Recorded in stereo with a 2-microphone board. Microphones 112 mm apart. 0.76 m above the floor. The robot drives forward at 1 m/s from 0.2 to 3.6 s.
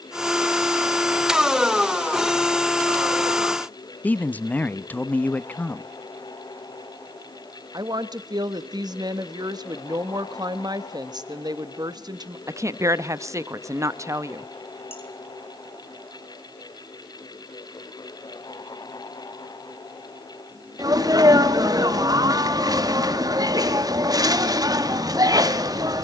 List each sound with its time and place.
4.0 s a man speaking: 15° left (ahead or behind), 0.6 m
7.7 s a woman speaking: 35° right (ahead or behind), 1.2 m
12.5 s a woman speaking: 25° right (ahead or behind), 0.7 m
14.9 s dishes clattering: 60° left (ahead or behind), 5.5 m
20.8 s a sneeze: 35° right (ahead or behind), 1.7 m